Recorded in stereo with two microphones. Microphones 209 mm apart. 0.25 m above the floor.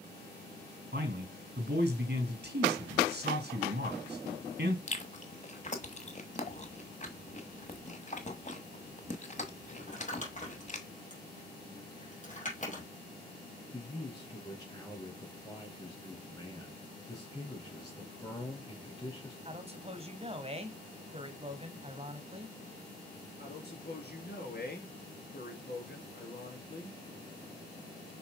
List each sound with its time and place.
0.9 s a man speaking: 55° right (ahead or behind), 3 m
4.9 s chewing: 35° left (ahead or behind), 1.3 m
9.8 s crumpling: 40° left (ahead or behind), 3.5 m
13.7 s a man speaking: 20° left (ahead or behind), 3.5 m
19.4 s a man speaking: 30° right (ahead or behind), 1.2 m
23.4 s a man speaking: 55° left (ahead or behind), 4 m